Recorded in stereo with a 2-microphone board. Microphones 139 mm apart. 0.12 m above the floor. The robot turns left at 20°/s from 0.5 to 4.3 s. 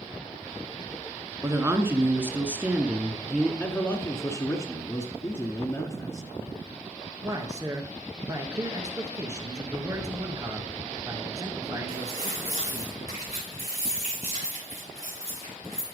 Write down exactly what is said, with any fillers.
But her arms union was still standing, and at her lodging social Richmond was easily manifest. Why, sir, by clear explications of the words of one God, by exemplifying those secrets.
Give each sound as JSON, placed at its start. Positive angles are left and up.
{"t": 1.4, "sound": "a woman speaking", "side_deg": -20, "distance_m": 1.1}
{"t": 3.6, "sound": "a man speaking", "side_deg": 15, "distance_m": 1.3}
{"t": 7.2, "sound": "a man speaking", "side_deg": -25, "distance_m": 1.9}
{"t": 11.9, "sound": "keys jangling", "side_deg": 45, "distance_m": 7.0}